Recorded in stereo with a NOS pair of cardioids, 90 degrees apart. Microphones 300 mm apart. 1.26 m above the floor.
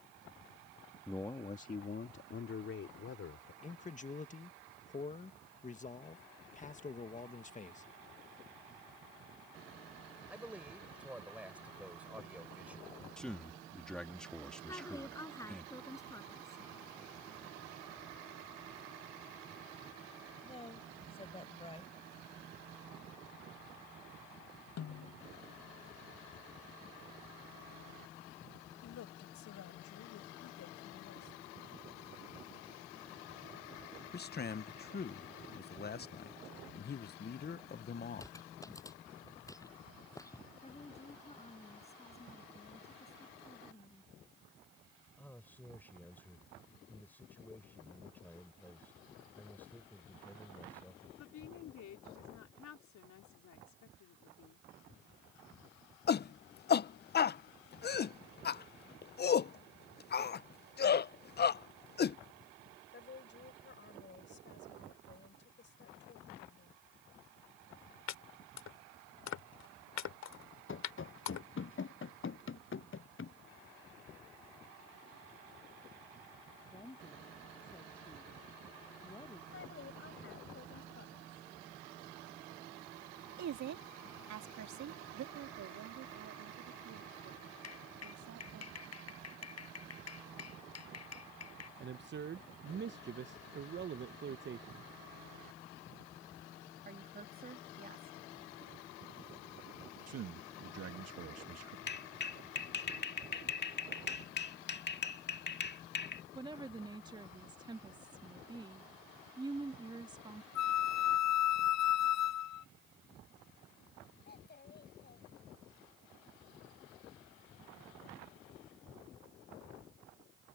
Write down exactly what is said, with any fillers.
Nor was he wont to underrate whether incredulity, horror, resolve passed over Waldron's face. I believe toward the last of those audio-visual. Soon, the dragon's horse was heard. I believe I'll have Pilgrim's Progress. No, said Button Bright. He looked at Sir Andrew with eager curiosity. Tristram True was the last knight, and he was leader of them all. Ah, sir, she answered, in the situation in which I am placed, I must think of defending myself. But being engaged does not half so nice as I expected it would be. Beverly drew her arm away spasmodically and took a step toward the window. Is it? asked Percy. The purple wandered out into the field. An absurd, mischievous, irrelevant flirtation. Are you hurt, sir? Yes. Soon, the dragon's horse was heard. Whatever the nature of these tempests may be, human irresponsibility.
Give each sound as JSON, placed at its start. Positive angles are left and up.
{"t": 1.1, "sound": "a man speaking", "azimuth_deg": 5}
{"t": 3.6, "sound": "a man speaking", "azimuth_deg": 25}
{"t": 10.3, "sound": "a man speaking", "azimuth_deg": -5}
{"t": 13.2, "sound": "a man speaking", "azimuth_deg": 0}
{"t": 14.7, "sound": "a woman speaking", "azimuth_deg": 10}
{"t": 20.4, "sound": "a woman speaking", "azimuth_deg": 20}
{"t": 24.8, "sound": "a snare drum", "azimuth_deg": 60}
{"t": 28.8, "sound": "a woman speaking", "azimuth_deg": 70}
{"t": 34.1, "sound": "a man speaking", "azimuth_deg": 35}
{"t": 38.2, "sound": "a pop", "azimuth_deg": 10}
{"t": 40.6, "sound": "a woman speaking", "azimuth_deg": 20}
{"t": 45.2, "sound": "a man speaking", "azimuth_deg": 5}
{"t": 51.2, "sound": "a woman speaking", "azimuth_deg": 70}
{"t": 56.1, "sound": "a shout", "azimuth_deg": 35}
{"t": 62.9, "sound": "a woman speaking", "azimuth_deg": 40}
{"t": 68.1, "sound": "chopping", "azimuth_deg": 70}
{"t": 70.7, "sound": "running footsteps", "azimuth_deg": 40}
{"t": 76.7, "sound": "a woman speaking", "azimuth_deg": 15}
{"t": 79.5, "sound": "a woman speaking", "azimuth_deg": 40}
{"t": 83.4, "sound": "a woman speaking", "azimuth_deg": -65}
{"t": 85.3, "sound": "a woman speaking", "azimuth_deg": -70}
{"t": 87.6, "sound": "a clap", "azimuth_deg": 55}
{"t": 91.8, "sound": "a man speaking", "azimuth_deg": -35}
{"t": 96.8, "sound": "a woman speaking", "azimuth_deg": -30}
{"t": 100.1, "sound": "a man speaking", "azimuth_deg": -55}
{"t": 101.9, "sound": "a clap", "azimuth_deg": 35}
{"t": 106.3, "sound": "a woman speaking", "azimuth_deg": -15}
{"t": 110.5, "sound": "a flute", "azimuth_deg": 65}
{"t": 114.2, "sound": "a child speaking", "azimuth_deg": 35}